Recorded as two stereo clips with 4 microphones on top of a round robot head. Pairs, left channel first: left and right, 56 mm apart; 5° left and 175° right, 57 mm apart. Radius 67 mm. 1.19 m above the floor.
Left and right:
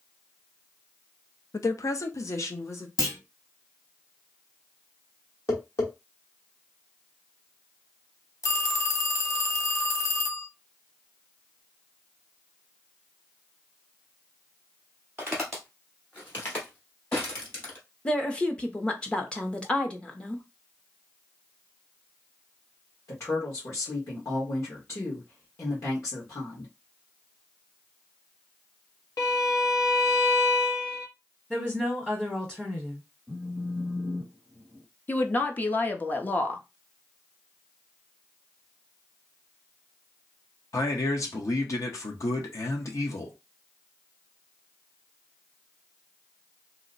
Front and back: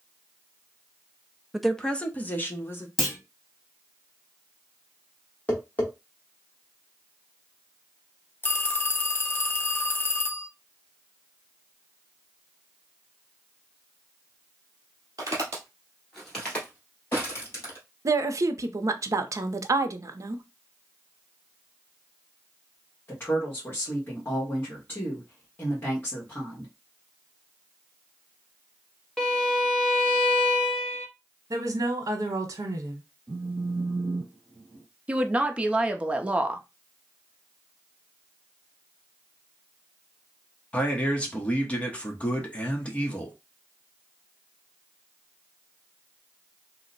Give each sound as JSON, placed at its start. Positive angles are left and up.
{"t": 1.5, "sound": "a woman speaking", "azimuth_deg": 105, "distance_m": 0.6}
{"t": 3.0, "sound": "a clunk", "azimuth_deg": 95, "distance_m": 1.5}
{"t": 5.5, "sound": "tapping", "azimuth_deg": 65, "distance_m": 1.1}
{"t": 8.4, "sound": "a phone ringing", "azimuth_deg": 60, "distance_m": 0.6}
{"t": 15.2, "sound": "footsteps", "azimuth_deg": -170, "distance_m": 1.3}
{"t": 18.1, "sound": "a woman speaking", "azimuth_deg": 160, "distance_m": 0.6}
{"t": 23.1, "sound": "a woman speaking", "azimuth_deg": 65, "distance_m": 1.5}
{"t": 29.2, "sound": "a violin", "azimuth_deg": 85, "distance_m": 0.9}
{"t": 31.5, "sound": "a woman speaking", "azimuth_deg": 175, "distance_m": 1.0}
{"t": 33.3, "sound": "a phone buzzing", "azimuth_deg": -165, "distance_m": 1.0}
{"t": 35.1, "sound": "a woman speaking", "azimuth_deg": 130, "distance_m": 0.7}
{"t": 40.7, "sound": "a man speaking", "azimuth_deg": 75, "distance_m": 0.9}